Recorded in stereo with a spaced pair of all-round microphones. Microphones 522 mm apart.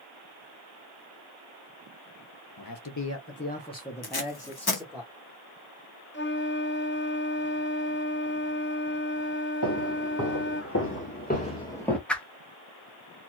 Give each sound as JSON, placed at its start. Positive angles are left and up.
{"t": 2.6, "sound": "a man speaking", "side_deg": 45, "distance_m": 0.9}
{"t": 4.0, "sound": "tape being pulled", "side_deg": 45, "distance_m": 1.2}
{"t": 6.1, "sound": "a flute", "side_deg": 20, "distance_m": 0.5}
{"t": 9.6, "sound": "footsteps", "side_deg": 40, "distance_m": 2.5}
{"t": 12.1, "sound": "a whoosh", "side_deg": 0, "distance_m": 0.8}